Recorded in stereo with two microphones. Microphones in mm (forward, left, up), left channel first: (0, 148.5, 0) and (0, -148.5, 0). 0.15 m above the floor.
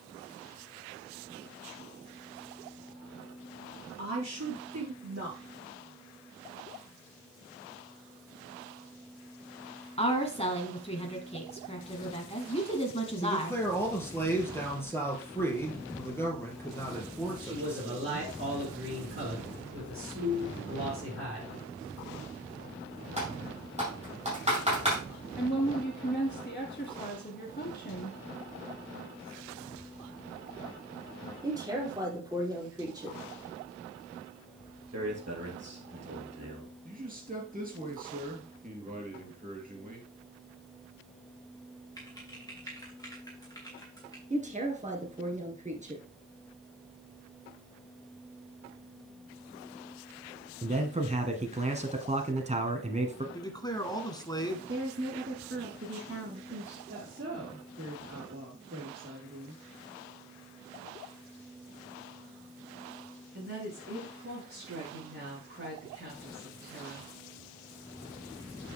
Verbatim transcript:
I should think not. Are selling the three hundred cakes, corrected Rebecca. You did as much as I. Declare all the slaves down south free, and the government could not enforce it. She was of a light olive green color, with a smooth, glossy hide. And when will you commence the exercise of your function? You terrified the poor young creature. Various veterans told the tale. You just step this way, sir, he invited encouragingly. You terrified the poor young creature. And then, from habit, he glanced at the clock in the tower and made for... You declare all the slaves... There is no other pearl to be found. Is that so? Very outlaw, very excitedly. And that is eight clocks striking now, cried the Countess of Terror.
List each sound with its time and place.
4.0 s a woman speaking: 60° right (ahead or behind), 3.5 m
10.0 s a woman speaking: 20° left (ahead or behind), 1.4 m
13.2 s a man speaking: 10° left (ahead or behind), 3 m
17.4 s a man speaking: 45° right (ahead or behind), 4.5 m
23.2 s typing on a keyboard: 20° right (ahead or behind), 4.5 m
25.4 s a woman speaking: 35° left (ahead or behind), 1.9 m
31.4 s a woman speaking: 15° right (ahead or behind), 5 m
34.9 s a man speaking: 60° right (ahead or behind), 3.5 m
36.9 s a man speaking: 30° right (ahead or behind), 3 m
42.0 s typing on a keyboard: 10° left (ahead or behind), 3 m
44.3 s a woman speaking: 25° right (ahead or behind), 2 m
50.6 s a man speaking: 25° right (ahead or behind), 1.3 m
53.3 s a man speaking: 15° left (ahead or behind), 1.3 m
54.7 s a woman speaking: 40° right (ahead or behind), 1.4 m
56.9 s a woman speaking: 45° right (ahead or behind), 4 m
63.3 s a woman speaking: 50° right (ahead or behind), 5.5 m